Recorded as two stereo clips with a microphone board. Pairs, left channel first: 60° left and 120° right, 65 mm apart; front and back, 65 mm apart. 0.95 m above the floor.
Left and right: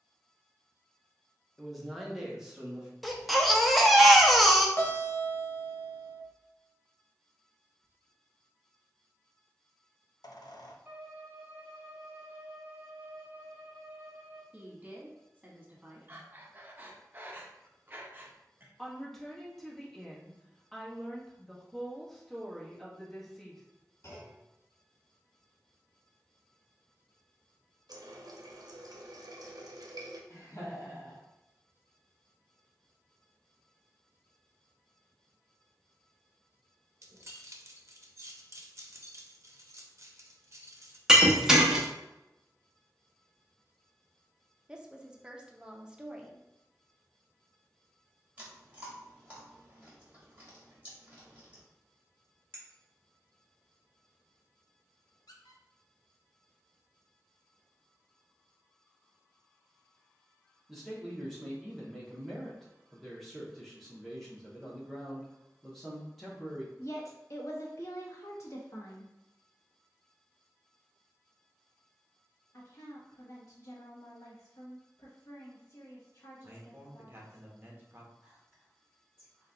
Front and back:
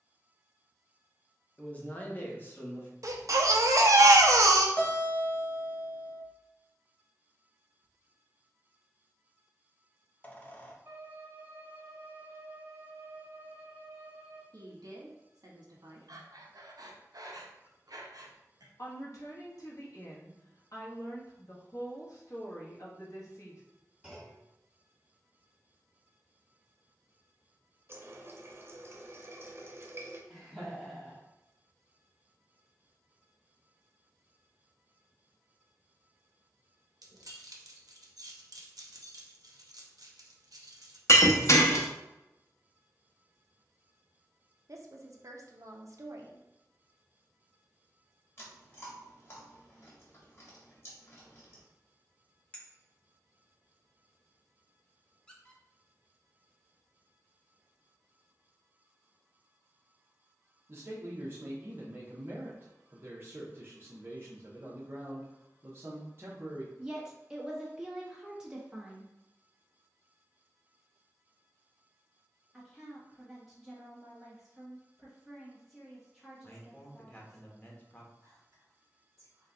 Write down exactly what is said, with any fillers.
It was nine days from the He did, said Mister Fike. On returning to the inn, I learnt the whole story of the deceit. This was his first long story. The state leaders may even make a merit of their surreptitious invasions of it on the ground of some temporary... Yet it was a feeling hard to define. I cannot prevent General Marlanx from preferring serious charges against Lawless. I informed the captain of Ned's prop... Welcome to our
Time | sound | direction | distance
1.6 | a man speaking | 15° right | 0.8 m
3.0 | a baby crying | 150° left | 0.5 m
4.8 | a guitar | 40° left | 0.9 m
7.8 | a squeak | 65° left | 0.6 m
10.8 | a violin | 165° right | 1.1 m
14.5 | a woman speaking | 175° left | 1.2 m
16.1 | breathing | straight behind | 0.6 m
18.8 | a woman speaking | 25° right | 1.3 m
24.0 | a clunk | 100° left | 1.7 m
27.9 | a running tap | 130° right | 0.6 m
30.3 | laughter | 95° left | 1.8 m
37.0 | keys jangling | 165° right | 0.7 m
41.1 | breaking glass | 40° right | 0.6 m
44.7 | a woman speaking | 165° left | 0.7 m
48.4 | chewing | 55° right | 1.8 m
52.5 | a clink | 70° right | 0.8 m
55.3 | a squeak | 75° left | 0.6 m
60.7 | a man speaking | 145° left | 0.9 m
66.8 | a woman speaking | 100° left | 1.0 m
72.5 | a woman speaking | 90° left | 0.8 m
76.4 | a man speaking | 65° right | 1.0 m
78.2 | whispering | 170° left | 1.3 m